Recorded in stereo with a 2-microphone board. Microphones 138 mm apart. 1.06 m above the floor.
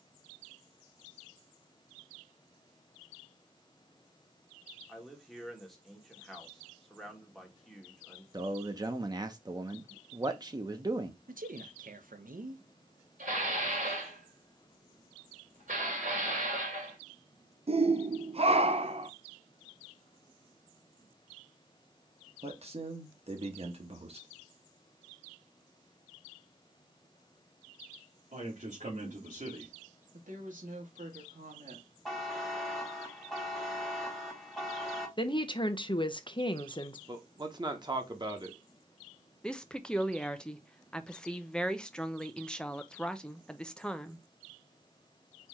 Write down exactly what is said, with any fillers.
I live here in this ancient house, surrounded by huge, un- So the gentleman asked the woman what she was doing. But you do not care for me. But soon they began to boast. I have just come into the city. But there was no further comment. Then he turned to his kings and... Well, let's not talk about it. This peculiarity I perceive very strongly in Charlotte's writing at this time.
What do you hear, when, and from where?
4.9 s a man speaking: centre (ahead or behind), 1.4 m
8.3 s a man speaking: 30° right (ahead or behind), 0.5 m
11.3 s a man speaking: 80° right, 0.7 m
13.2 s dishes clattering: 80° right, 2.5 m
17.7 s a shout: 45° right (ahead or behind), 0.6 m
22.4 s a man speaking: 50° right (ahead or behind), 1.3 m
28.3 s a man speaking: 60° right (ahead or behind), 1.6 m
30.1 s a woman speaking: 70° right (ahead or behind), 1.8 m
32.0 s a buzzer: 5° left (ahead or behind), 1.4 m
35.2 s a woman speaking: 35° left (ahead or behind), 0.6 m
37.1 s a man speaking: 30° right (ahead or behind), 1.0 m
39.4 s a woman speaking: 5° left (ahead or behind), 0.6 m